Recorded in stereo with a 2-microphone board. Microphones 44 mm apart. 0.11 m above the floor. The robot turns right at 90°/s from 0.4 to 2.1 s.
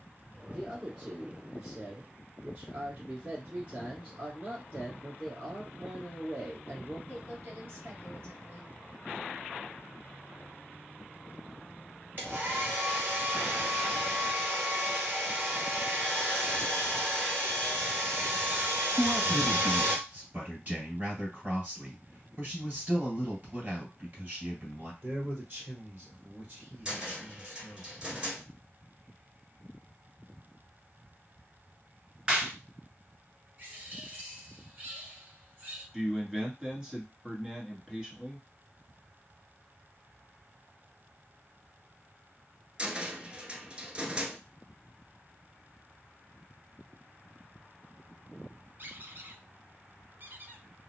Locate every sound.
0.5 s a man speaking: 140° left, 1.5 m; by 7.0 s 75° right, 1.5 m
7.1 s a woman speaking: 50° right (ahead or behind), 2.5 m
12.2 s a hair dryer: 40° right (ahead or behind), 2.5 m
19.0 s a man speaking: 35° right (ahead or behind), 2.5 m
25.0 s a man speaking: 40° right (ahead or behind), 2 m
26.9 s a cupboard door: 20° right (ahead or behind), 1.4 m
32.3 s a clap: 20° right (ahead or behind), 1.3 m
33.6 s a bird: 35° right (ahead or behind), 1.5 m
35.9 s a man speaking: 15° right (ahead or behind), 1.1 m
42.8 s a cupboard door: 20° right (ahead or behind), 0.7 m
48.8 s a squeak: 50° right (ahead or behind), 1.0 m